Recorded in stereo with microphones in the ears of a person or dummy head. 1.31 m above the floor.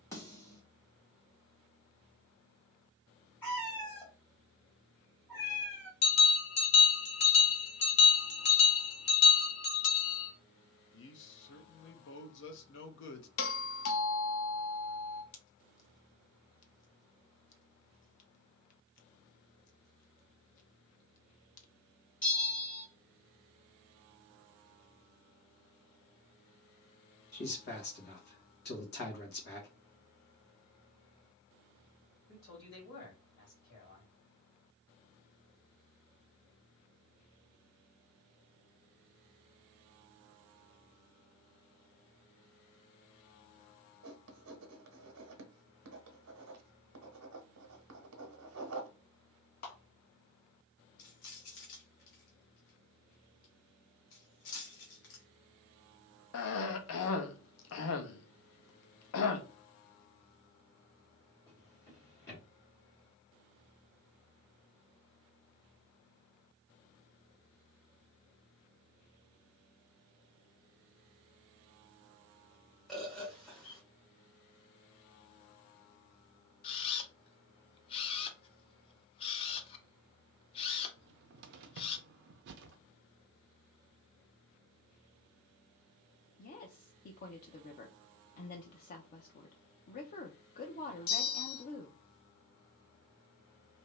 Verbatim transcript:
He certainly bodes us no good. She's fast enough till the tide runs back. Who told you they were? Asked Caroline. He pointed to the river, and then to the southwestward. River, good water, red and blue.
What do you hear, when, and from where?
0.1 s a snare drum: 15° left (ahead or behind), 1.3 m
3.4 s a cat meowing: 10° left (ahead or behind), 1.4 m
6.0 s a bell: 35° left (ahead or behind), 0.9 m
10.9 s a man speaking: 60° left (ahead or behind), 0.8 m
13.4 s a doorbell: 65° left (ahead or behind), 0.6 m
15.3 s a pop: 40° left (ahead or behind), 0.9 m
22.2 s a bell: 10° left (ahead or behind), 0.9 m
27.3 s a man speaking: 55° left (ahead or behind), 1.2 m
32.3 s a man speaking: 60° left (ahead or behind), 1.8 m
44.0 s writing: 80° right, 0.9 m
49.6 s a clap: 50° left (ahead or behind), 1.4 m
51.0 s keys jangling: 70° left (ahead or behind), 1.2 m
56.3 s a cough: 75° left (ahead or behind), 0.9 m
61.5 s a drawer: 20° left (ahead or behind), 1.6 m
72.9 s a bird: centre (ahead or behind), 1.1 m
76.6 s a camera shutter: 30° left (ahead or behind), 0.5 m
81.0 s a cupboard door: 60° right (ahead or behind), 0.5 m
86.4 s a woman speaking: 45° left (ahead or behind), 0.6 m
91.1 s a bell: 55° left (ahead or behind), 1.2 m